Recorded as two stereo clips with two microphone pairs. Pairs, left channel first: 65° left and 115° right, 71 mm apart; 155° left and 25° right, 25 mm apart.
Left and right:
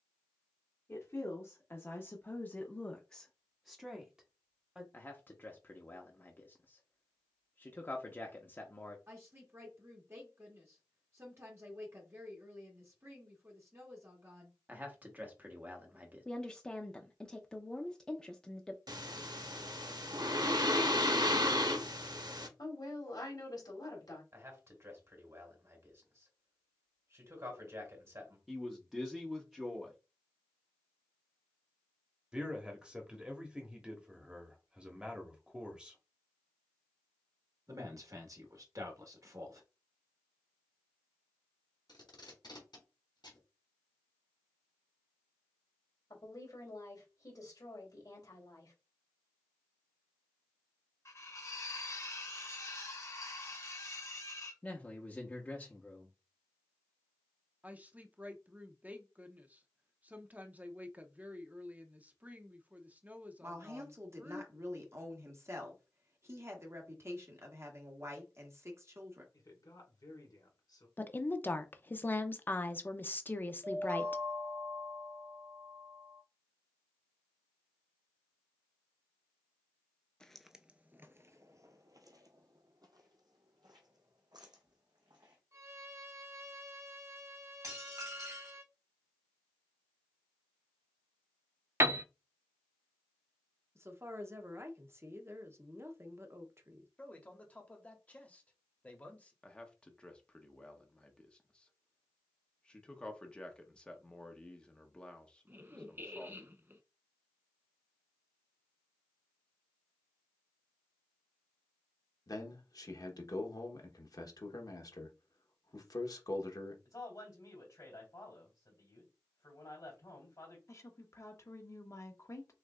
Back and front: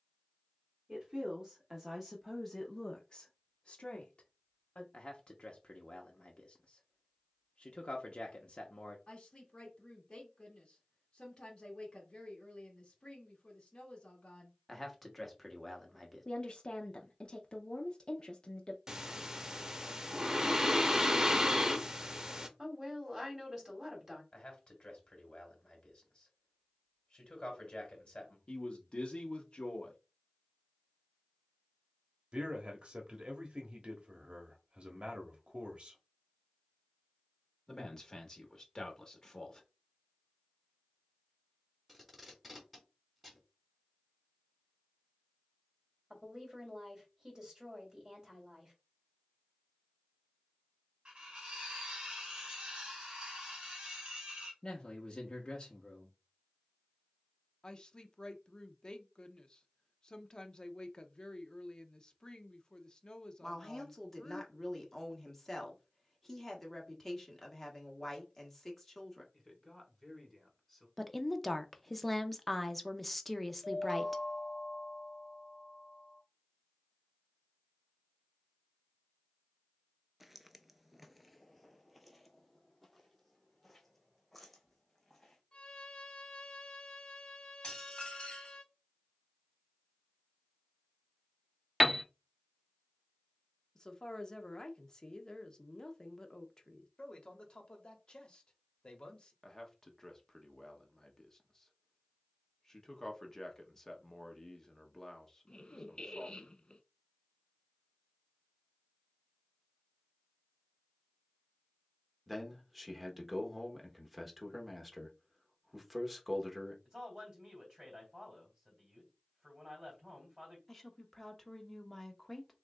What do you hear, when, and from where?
0.9 s a woman speaking: 20° left, 1.5 m; by 4.8 s 175° left, 1.6 m
4.9 s a man speaking: 115° left, 0.9 m
9.1 s a woman speaking: 155° right, 1.6 m
14.7 s a man speaking: 125° right, 1.2 m
16.2 s a woman speaking: 135° left, 0.6 m
18.9 s breathing: 95° right, 0.6 m
22.6 s a woman speaking: 45° left, 3 m
24.3 s a man speaking: 155° right, 3 m
28.5 s a man speaking: 160° left, 1.0 m
32.3 s a man speaking: 40° right, 1.1 m
37.7 s a man speaking: 145° right, 1.6 m
41.9 s tape being pulled: 55° left, 3 m
46.1 s a woman speaking: 35° left, 3 m
51.0 s cutlery clinking: 20° left, 2.5 m
54.6 s a man speaking: 115° left, 1.1 m
57.6 s a woman speaking: 170° right, 0.7 m
63.4 s a woman speaking: 135° right, 1.4 m
69.3 s a man speaking: 70° left, 2.5 m
71.0 s a woman speaking: 60° left, 0.6 m
73.6 s a chime: 150° right, 0.9 m
80.2 s footsteps: 30° left, 0.5 m; by 85.4 s 125° right, 2.5 m
85.5 s a violin: 160° right, 1.3 m
87.6 s dishes clattering: 155° right, 2.5 m
91.8 s a piano: 105° right, 0.5 m
93.8 s a woman speaking: 150° right, 0.9 m
97.0 s a man speaking: 125° left, 1.4 m
99.4 s a man speaking: 105° left, 1.0 m
105.5 s a squeak: 165° right, 0.6 m
112.3 s a man speaking: 55° left, 1.2 m
116.8 s a man speaking: 35° left, 3.5 m
120.7 s a woman speaking: 65° left, 1.2 m